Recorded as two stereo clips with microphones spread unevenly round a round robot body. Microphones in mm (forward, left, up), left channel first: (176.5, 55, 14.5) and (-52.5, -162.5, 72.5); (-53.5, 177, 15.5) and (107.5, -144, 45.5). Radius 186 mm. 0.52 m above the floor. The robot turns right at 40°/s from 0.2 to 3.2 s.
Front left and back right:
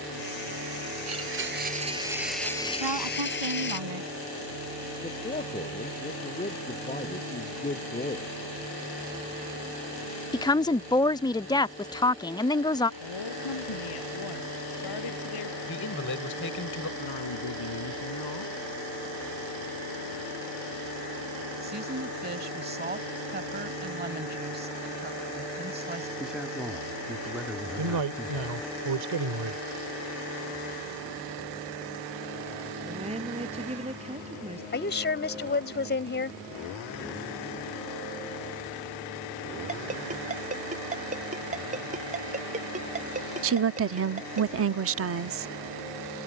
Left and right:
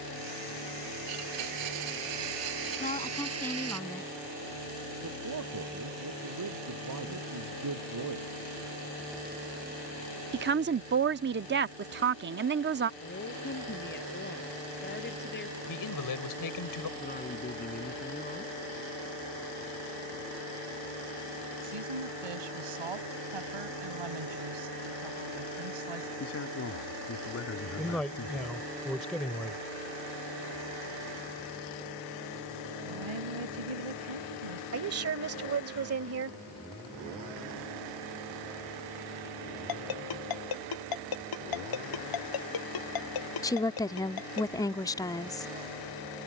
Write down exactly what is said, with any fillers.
Well, I can't stay any longer. The four quarters with the width divided is good for all. He comes and bores me to death with talking and then goes on. All come to me at once. Started today. The invalid was taken to a season the fish with salt, pepper, and lemon juice, and cover with thin slices. He's outdoors with the weather. Good night now. Oh, it's getting late. I am going to give an account of myself. Are you sure Mister Woods was in here? She looked at him with anguished eyes.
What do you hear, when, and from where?
1.1 s a blender: 100° right; by 3.8 s 10° right
2.8 s a woman speaking: 175° right; by 4.1 s 160° right
5.0 s a man speaking: 25° right
10.3 s a woman speaking: 10° right
13.0 s a woman speaking: 55° left
15.7 s a man speaking: 90° left
17.0 s a man speaking: 50° left
21.6 s a woman speaking: 75° right
26.2 s a man speaking: 125° left
27.8 s a man speaking: 155° right
32.8 s a woman speaking: 65° right
34.7 s a woman speaking: 10° right
39.7 s a ringtone: 155° left
43.4 s a woman speaking: 175° right